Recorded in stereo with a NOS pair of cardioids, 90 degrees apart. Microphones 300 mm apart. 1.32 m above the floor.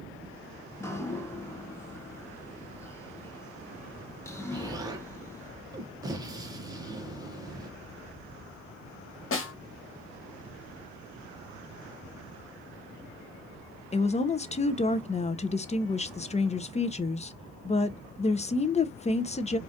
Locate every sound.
0.7 s dripping: 10° left, 0.9 m
4.5 s an explosion: 15° right, 0.9 m
9.3 s a snare drum: 45° left, 1.4 m
13.9 s a woman speaking: 20° left, 0.6 m